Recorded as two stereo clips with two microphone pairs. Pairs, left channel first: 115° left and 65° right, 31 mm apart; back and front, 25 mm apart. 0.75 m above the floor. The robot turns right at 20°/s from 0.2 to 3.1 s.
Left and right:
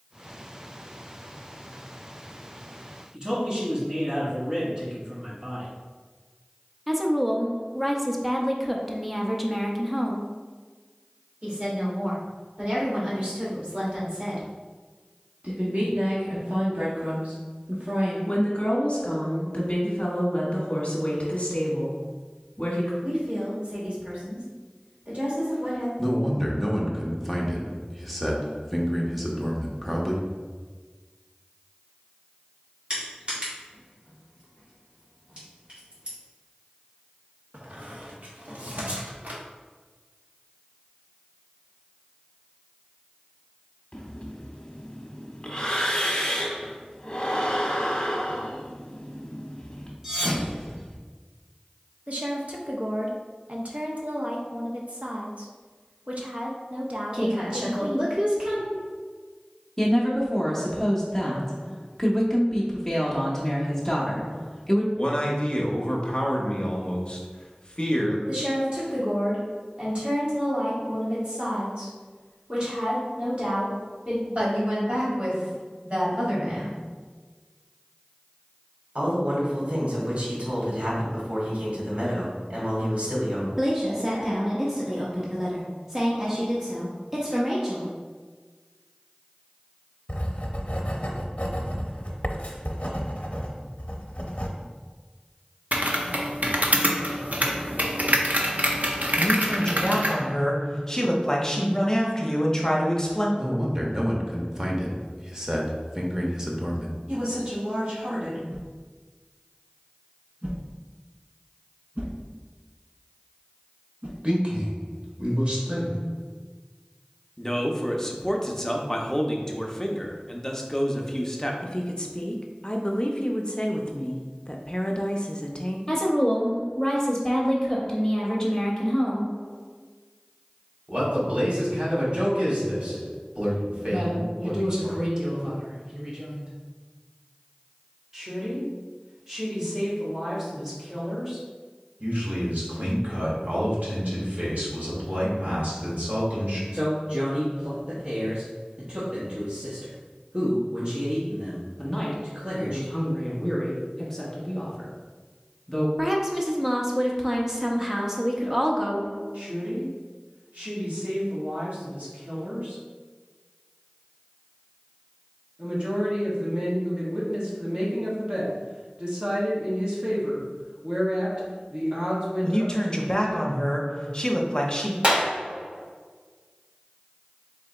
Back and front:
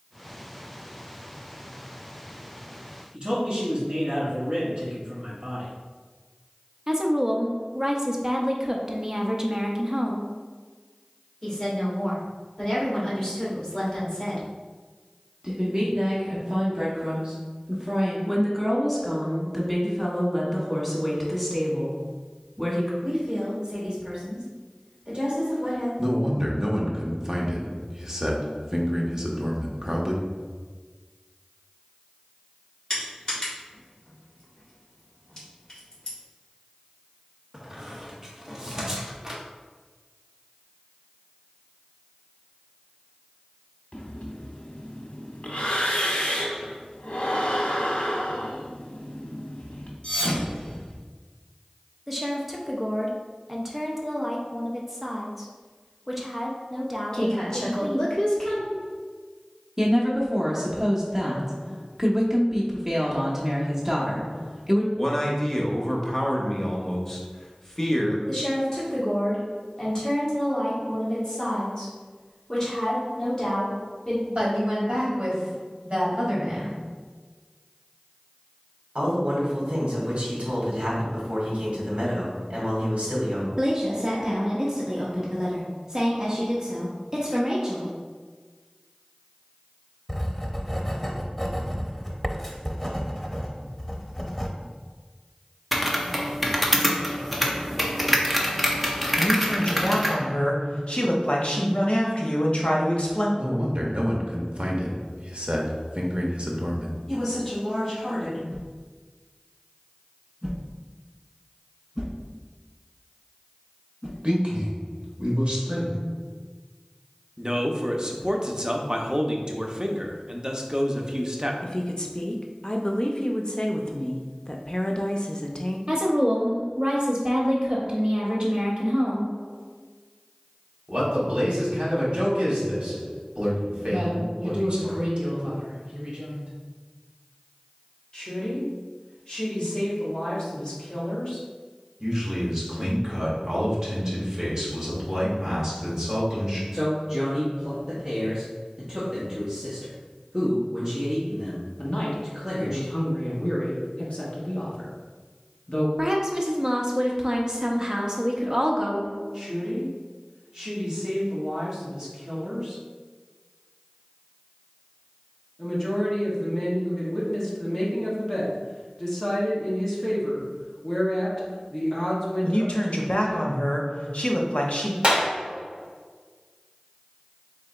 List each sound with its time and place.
3.1 s a man speaking: 5° right, 1.6 m
6.9 s a woman speaking: 20° left, 0.5 m
11.4 s a woman speaking: 110° right, 1.9 m
15.4 s a woman speaking: 45° right, 1.1 m
18.3 s a woman speaking: 90° left, 1.1 m
23.0 s a woman speaking: 35° right, 1.5 m
26.0 s a man speaking: 20° left, 0.8 m
32.9 s crushing: 115° right, 1.8 m
37.5 s a squeak: 65° right, 0.8 m
43.9 s breathing: 175° left, 0.8 m
50.0 s a thud: 135° right, 1.6 m
52.1 s a woman speaking: 80° right, 0.9 m
57.1 s a woman speaking: 115° right, 1.4 m
59.8 s a woman speaking: 50° left, 0.8 m
65.0 s a man speaking: 120° left, 0.8 m
68.3 s a woman speaking: 115° right, 1.6 m
74.3 s a woman speaking: 30° right, 1.9 m
79.0 s a man speaking: 25° right, 1.7 m
83.6 s a woman speaking: 15° right, 0.8 m
90.1 s writing: 110° left, 0.7 m
95.7 s typing on a keyboard: 85° right, 0.6 m
99.2 s a man speaking: 175° right, 0.8 m
103.4 s a man speaking: straight ahead, 0.9 m
107.1 s a woman speaking: 105° right, 1.8 m
108.5 s a whoosh: 80° right, 1.3 m
114.2 s a man speaking: 20° right, 1.3 m
117.4 s a man speaking: 45° left, 0.6 m
121.6 s a woman speaking: 150° left, 0.5 m
125.9 s a woman speaking: 35° left, 0.8 m
130.9 s a man speaking: 25° right, 1.9 m
133.9 s a man speaking: 5° right, 1.2 m
138.1 s a woman speaking: 135° right, 1.6 m
142.0 s a man speaking: 65° right, 1.7 m
146.7 s a man speaking: 55° right, 1.2 m
151.8 s a man speaking: 165° right, 1.3 m
156.0 s a woman speaking: straight ahead, 0.7 m
159.3 s a woman speaking: 55° right, 1.6 m
165.6 s a woman speaking: 105° right, 1.2 m
172.4 s a man speaking: 175° left, 0.7 m
175.0 s a clap: 20° right, 1.1 m